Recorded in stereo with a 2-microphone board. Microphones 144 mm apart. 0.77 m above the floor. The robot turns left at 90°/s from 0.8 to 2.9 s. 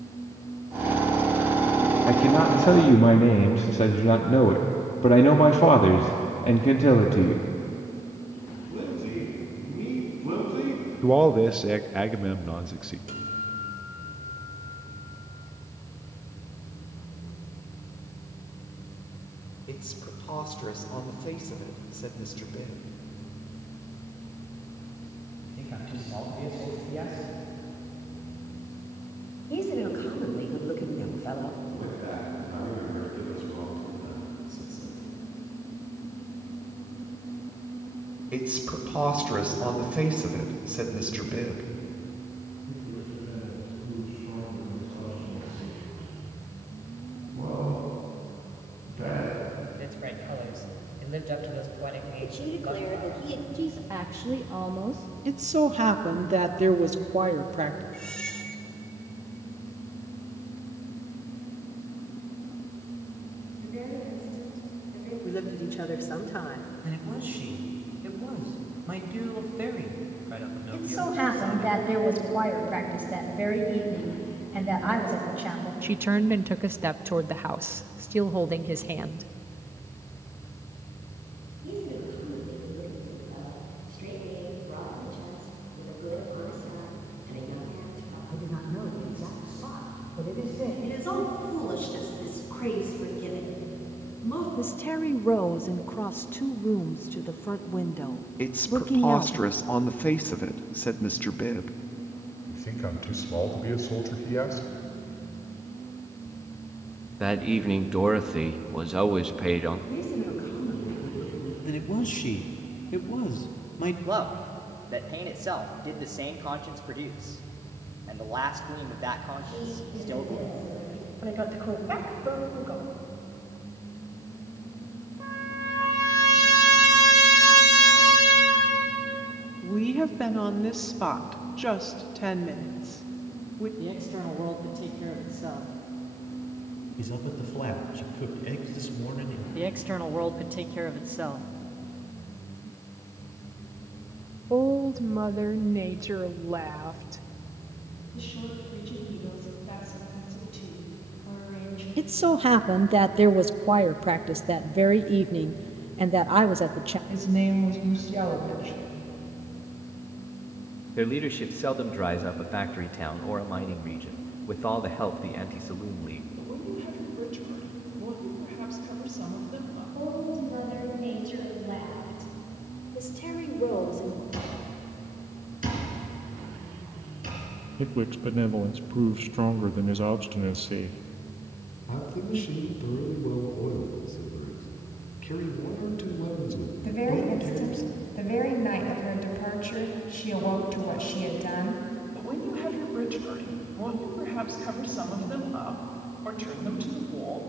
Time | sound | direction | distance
2.1 | a man speaking | 160° right | 1.2 m
8.7 | a man speaking | 40° right (ahead or behind) | 8 m
11.0 | a man speaking | 5° right (ahead or behind) | 0.6 m
13.1 | a guitar | 75° right (ahead or behind) | 3.5 m
19.7 | a woman speaking | 40° left (ahead or behind) | 2.5 m
25.4 | a man speaking | 5° right (ahead or behind) | 4.5 m
29.5 | a woman speaking | 20° left (ahead or behind) | 3.5 m
31.7 | a man speaking | 70° right (ahead or behind) | 8 m
38.3 | a woman speaking | 10° right (ahead or behind) | 3 m
42.7 | a man speaking | 55° right (ahead or behind) | 6 m
47.3 | a man speaking | 85° right | 5.5 m
49.7 | a man speaking | 80° right | 3 m
52.2 | a woman speaking | 40° left (ahead or behind) | 2.5 m
53.5 | a woman speaking | 20° right (ahead or behind) | 1.1 m
55.2 | a woman speaking | 55° right (ahead or behind) | 1.2 m
57.9 | a squeak | 5° left (ahead or behind) | 1.3 m
63.6 | a woman speaking | 80° right | 7.5 m
65.2 | a woman speaking | 15° left (ahead or behind) | 2 m
66.8 | a man speaking | 10° right (ahead or behind) | 3.5 m
70.7 | a woman speaking | 10° right (ahead or behind) | 3.5 m
75.8 | a woman speaking | 15° right (ahead or behind) | 0.6 m
81.6 | a woman speaking | 80° right | 7 m
88.3 | a woman speaking | 10° right (ahead or behind) | 3.5 m
90.8 | a woman speaking | 15° left (ahead or behind) | 6.5 m
94.6 | a woman speaking | 15° left (ahead or behind) | 0.8 m
98.4 | a woman speaking | 10° left (ahead or behind) | 0.8 m
102.5 | a man speaking | 20° left (ahead or behind) | 2.5 m
107.2 | a man speaking | 5° right (ahead or behind) | 1.0 m
109.9 | a woman speaking | 20° left (ahead or behind) | 5 m
111.7 | a man speaking | 65° left (ahead or behind) | 1.3 m
114.0 | a man speaking | 25° right (ahead or behind) | 1.6 m
119.4 | a woman speaking | 80° right | 10 m
121.2 | a woman speaking | 20° right (ahead or behind) | 3.5 m
125.2 | a trumpet | 20° right (ahead or behind) | 5.5 m
129.6 | a woman speaking | centre (ahead or behind) | 1.3 m
133.8 | a man speaking | 35° right (ahead or behind) | 1.6 m
137.0 | a man speaking | 70° left (ahead or behind) | 2.5 m
139.6 | a man speaking | 10° right (ahead or behind) | 0.9 m
144.5 | a woman speaking | 20° right (ahead or behind) | 0.7 m
148.1 | a woman speaking | 45° left (ahead or behind) | 6.5 m
152.0 | a woman speaking | 45° right (ahead or behind) | 0.7 m
157.1 | a woman speaking | 55° right (ahead or behind) | 3.5 m
161.0 | a man speaking | 15° left (ahead or behind) | 1.0 m
166.4 | a woman speaking | 60° right (ahead or behind) | 3.5 m
169.9 | a woman speaking | 75° right (ahead or behind) | 5.5 m
172.9 | a woman speaking | 70° left (ahead or behind) | 3 m
174.3 | an alarm clock | 75° right (ahead or behind) | 5.5 m
177.8 | a man speaking | 45° right (ahead or behind) | 0.8 m
181.9 | a man speaking | 75° left (ahead or behind) | 3 m
186.8 | a woman speaking | 70° left (ahead or behind) | 3.5 m
192.2 | a woman speaking | 10° right (ahead or behind) | 4 m